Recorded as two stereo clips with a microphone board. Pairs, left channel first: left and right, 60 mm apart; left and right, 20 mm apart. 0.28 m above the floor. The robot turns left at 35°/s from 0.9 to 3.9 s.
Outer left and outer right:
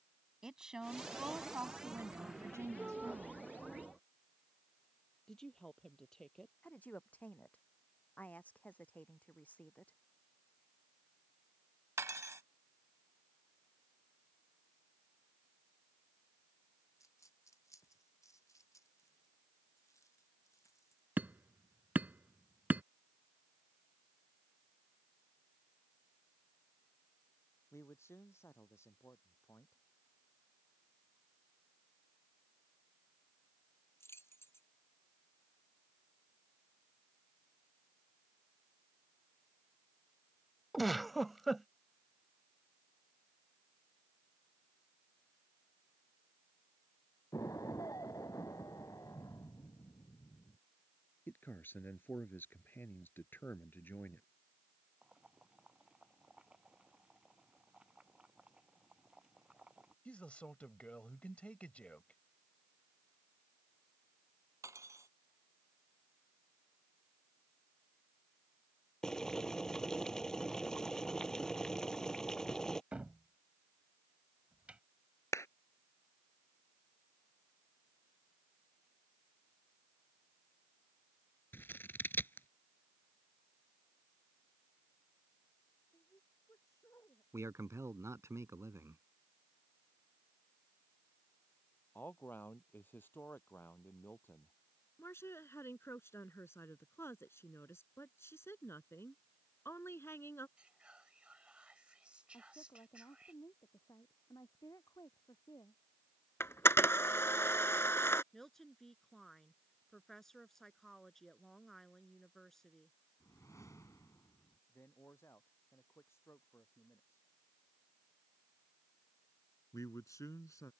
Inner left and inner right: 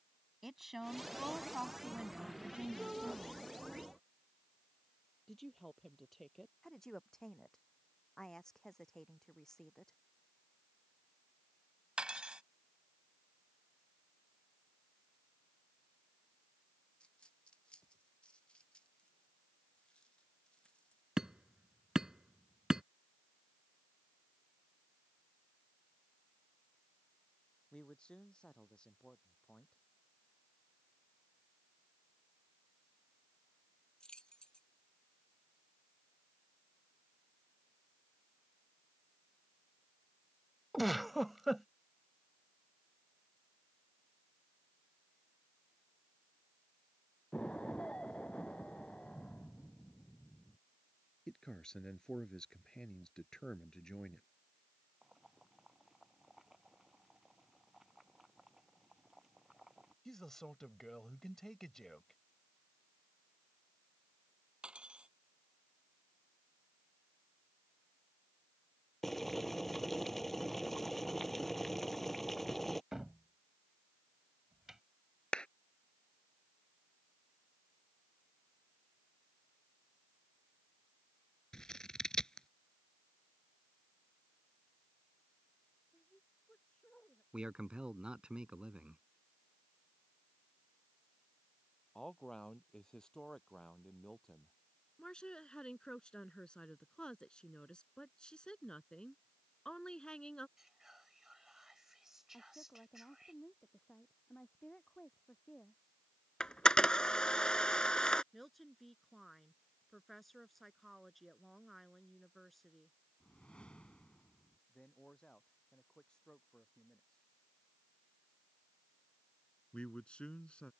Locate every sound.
0.4 s a woman speaking: 15° right; by 3.8 s 115° right
2.8 s a shout: 20° right (ahead or behind); by 3.2 s 5° right (ahead or behind)
5.3 s a woman speaking: 10° left (ahead or behind)
6.6 s a woman speaking: 25° left (ahead or behind)
12.0 s cutlery clinking: 50° right (ahead or behind)
17.0 s a dropped coin: 60° left (ahead or behind)
21.2 s hammering: 30° right (ahead or behind)
27.7 s a man speaking: 50° left (ahead or behind)
34.0 s keys jangling: 45° left (ahead or behind)
40.7 s a giggle: centre (ahead or behind)
47.3 s an explosion: 65° left (ahead or behind)
51.3 s a man speaking: 35° left (ahead or behind)
55.0 s boiling: 15° right (ahead or behind)
60.0 s a man speaking: 20° left (ahead or behind)
64.6 s cutlery clinking: 55° right (ahead or behind)
69.0 s boiling: 10° left (ahead or behind)
72.9 s a cupboard door: 20° right (ahead or behind)
75.3 s a clap: 55° left (ahead or behind)
81.5 s scissors: 35° left (ahead or behind)
85.9 s a woman speaking: 60° left (ahead or behind)
87.3 s a man speaking: 55° right (ahead or behind)
92.0 s a man speaking: 35° left (ahead or behind)
95.0 s a woman speaking: 45° left (ahead or behind)
100.6 s whispering: 20° right (ahead or behind)
102.3 s a woman speaking: 75° left (ahead or behind)
106.4 s a camera shutter: 45° left (ahead or behind)
108.3 s a woman speaking: 5° left (ahead or behind)
113.2 s a whoosh: 60° left (ahead or behind)
114.7 s a man speaking: 45° left (ahead or behind)
119.7 s a man speaking: 60° left (ahead or behind)